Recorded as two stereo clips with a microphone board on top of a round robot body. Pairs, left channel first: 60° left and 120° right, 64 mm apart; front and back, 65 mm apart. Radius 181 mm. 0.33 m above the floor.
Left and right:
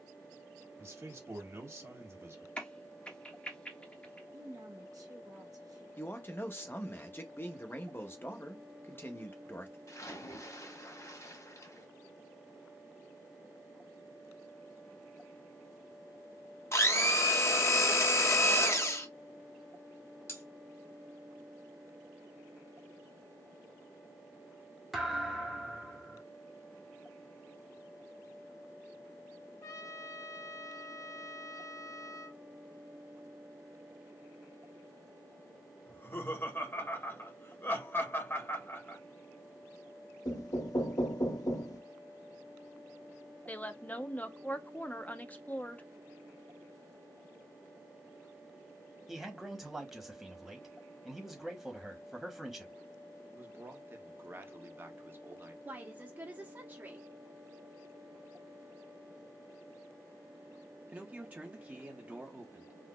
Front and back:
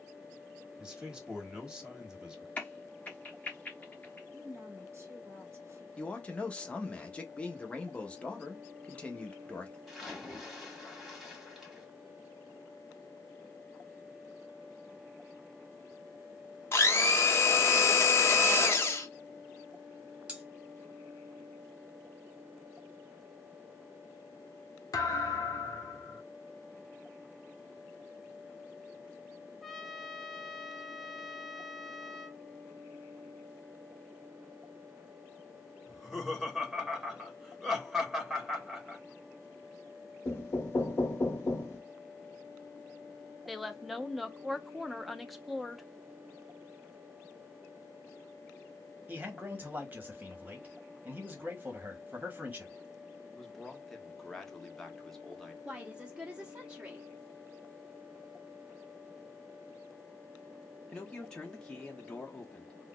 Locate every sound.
0.8 s a man speaking: 105° right, 2 m
2.6 s a crack: 20° left, 1.5 m
4.3 s a woman speaking: 140° right, 1.7 m
6.0 s a man speaking: 55° left, 0.9 m
9.9 s a splash: 90° left, 1.9 m
16.7 s a blender: 35° left, 1.2 m
20.3 s cutlery clinking: 105° left, 1.4 m
24.9 s a thud: 30° right, 0.7 m
29.6 s a trumpet: 85° left, 0.7 m
35.9 s laughter: 90° left, 1.8 m
40.2 s knocking: 55° left, 1.4 m
43.5 s a woman speaking: 95° left, 0.8 m
49.1 s a man speaking: 160° left, 1.6 m
53.3 s a man speaking: 85° right, 1.3 m
55.6 s a woman speaking: 125° right, 1.2 m
60.9 s a man speaking: 70° right, 1.2 m